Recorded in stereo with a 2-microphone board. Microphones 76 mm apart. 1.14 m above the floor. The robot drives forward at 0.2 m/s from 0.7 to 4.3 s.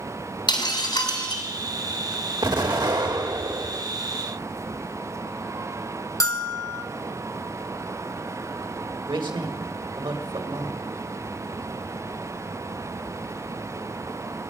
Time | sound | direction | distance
0.5 | breaking glass | 75° left (ahead or behind) | 3 m
2.4 | an explosion | 75° right (ahead or behind) | 2.0 m
6.2 | a bell | 45° left (ahead or behind) | 1.2 m
9.1 | a man speaking | 85° right | 1.7 m